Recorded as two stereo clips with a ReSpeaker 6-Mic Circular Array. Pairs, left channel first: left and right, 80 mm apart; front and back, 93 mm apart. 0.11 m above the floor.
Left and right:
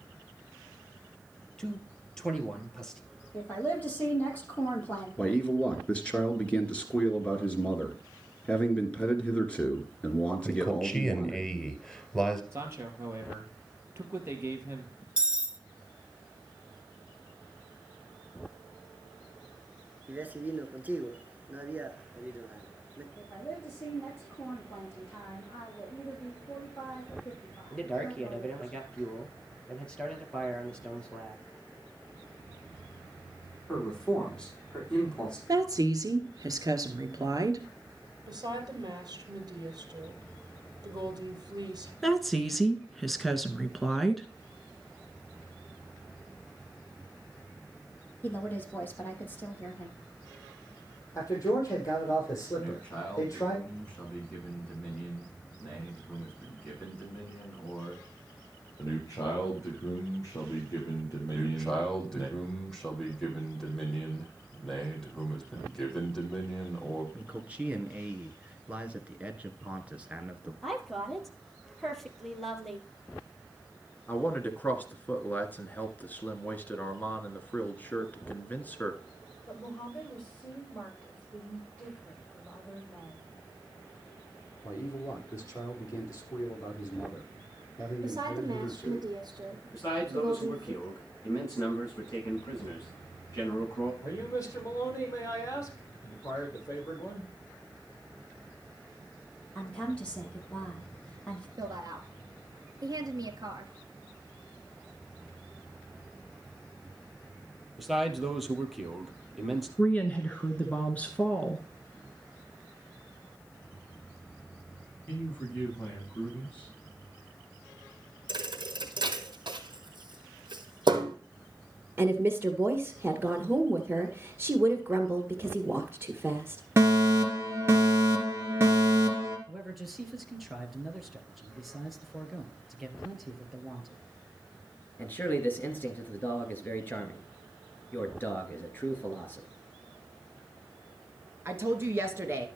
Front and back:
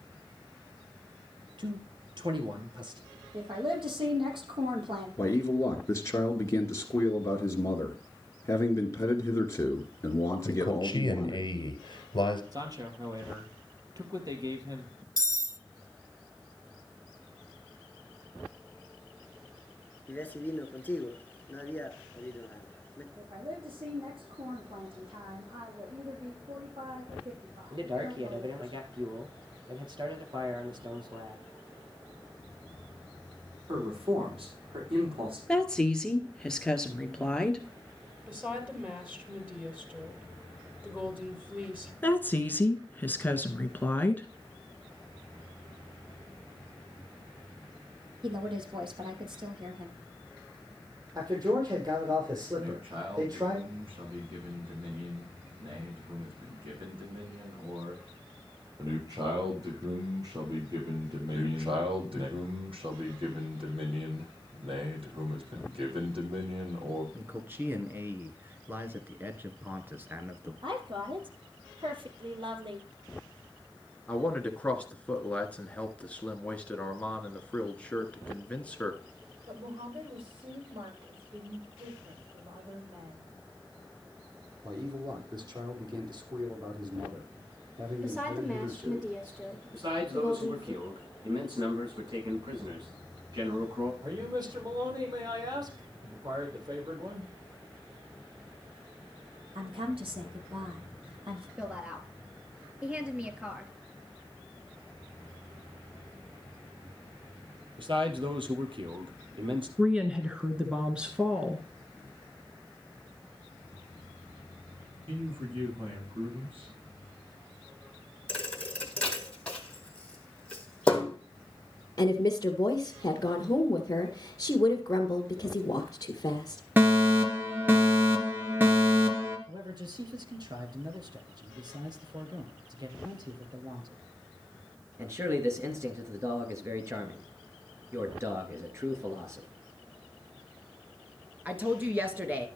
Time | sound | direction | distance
1.6 | a man speaking | 170° left | 2 m
3.3 | a woman speaking | 160° left | 4 m
5.2 | a man speaking | 25° left | 1.6 m
10.4 | a man speaking | 10° left | 1.9 m
12.5 | a man speaking | 140° right | 2.5 m
15.2 | cutlery clinking | 20° right | 0.9 m
20.1 | a man speaking | 45° right | 1.2 m
23.1 | a woman speaking | 160° left | 6 m
27.7 | a man speaking | 165° left | 3 m
33.7 | a man speaking | 170° left | 5 m
35.5 | a woman speaking | 80° right | 1.6 m
38.3 | a woman speaking | 110° right | 3 m
42.0 | a woman speaking | 5° left | 1.2 m
48.2 | a woman speaking | 155° left | 3.5 m
51.1 | a man speaking | 135° left | 3.5 m
52.6 | a man speaking | 165° left | 7.5 m
58.8 | a man speaking | 135° left | 7 m
61.3 | a man speaking | 175° left | 5 m
67.1 | a man speaking | 145° right | 1.5 m
70.6 | a woman speaking | straight behind | 2.5 m
74.1 | a man speaking | 55° left | 1.3 m
79.5 | a woman speaking | 160° left | 8 m
84.6 | a man speaking | 140° left | 3.5 m
88.0 | a woman speaking | 95° right | 2 m
89.7 | a man speaking | 140° left | 9.5 m
94.0 | a man speaking | 140° left | 3.5 m
99.5 | a woman speaking | 170° left | 4.5 m
101.6 | a woman speaking | 105° right | 1.9 m
107.8 | a man speaking | straight behind | 2.5 m
109.8 | a woman speaking | 120° left | 1.1 m
115.1 | a man speaking | 160° left | 8 m
118.3 | a thud | 75° right | 1.6 m
122.0 | a woman speaking | 35° right | 1.5 m
126.8 | a fire alarm | 125° right | 2.5 m
129.5 | a man speaking | 175° right | 2.5 m
135.0 | a man speaking | 140° left | 2 m
141.4 | a woman speaking | 120° right | 2.0 m